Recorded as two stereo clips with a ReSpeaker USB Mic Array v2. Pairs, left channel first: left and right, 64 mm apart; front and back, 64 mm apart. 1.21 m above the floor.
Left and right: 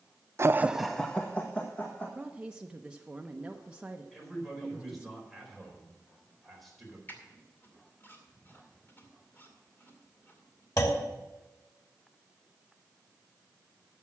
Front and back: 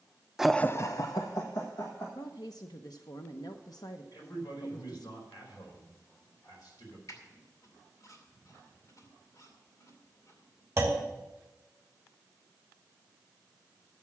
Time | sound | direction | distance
0.4 | laughter | 100° right | 0.5 m
2.1 | a woman speaking | 15° right | 0.8 m
4.1 | a man speaking | straight ahead | 4.5 m
7.1 | a squeak | 30° left | 2.5 m
10.8 | a clunk | 125° left | 2 m